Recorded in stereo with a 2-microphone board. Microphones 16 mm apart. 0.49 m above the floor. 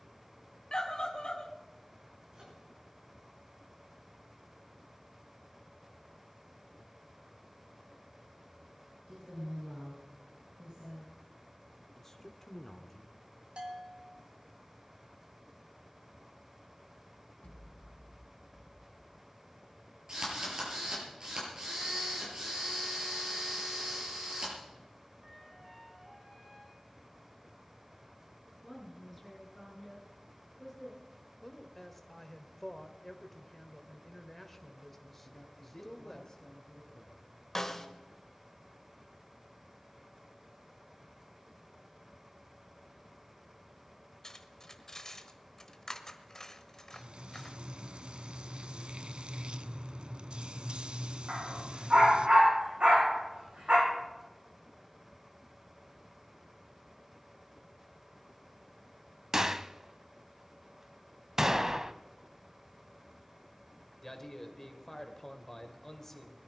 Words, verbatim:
Strict terminology. One he was very fond of was the little as I had thought ever to handle an international business, still less than a political one. The idea of being fired upon by an unseen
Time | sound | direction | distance
0.7 | a scream | 40° left (ahead or behind) | 1.3 m
2.3 | a microwave | 40° right (ahead or behind) | 6.5 m
9.1 | a woman speaking | 50° right (ahead or behind) | 5.5 m
11.9 | a man speaking | 15° left (ahead or behind) | 1.1 m
13.6 | a bell | 75° right (ahead or behind) | 2.5 m
17.4 | an explosion | 70° left (ahead or behind) | 3 m
20.1 | a drill | 40° right (ahead or behind) | 7.5 m
25.2 | a flute | 20° right (ahead or behind) | 8.5 m
28.6 | a woman speaking | 5° right (ahead or behind) | 6 m
31.4 | a woman speaking | 5° left (ahead or behind) | 1.8 m
35.2 | a man speaking | 35° left (ahead or behind) | 3.5 m
37.5 | a snare drum | 25° left (ahead or behind) | 1.8 m
44.2 | cutlery clinking | 30° left (ahead or behind) | 1.2 m
46.9 | frying | 65° right (ahead or behind) | 0.6 m
51.3 | a dog barking | 90° right | 6.5 m
59.3 | a gunshot | 25° right (ahead or behind) | 0.7 m
64.0 | a man speaking | 15° left (ahead or behind) | 2 m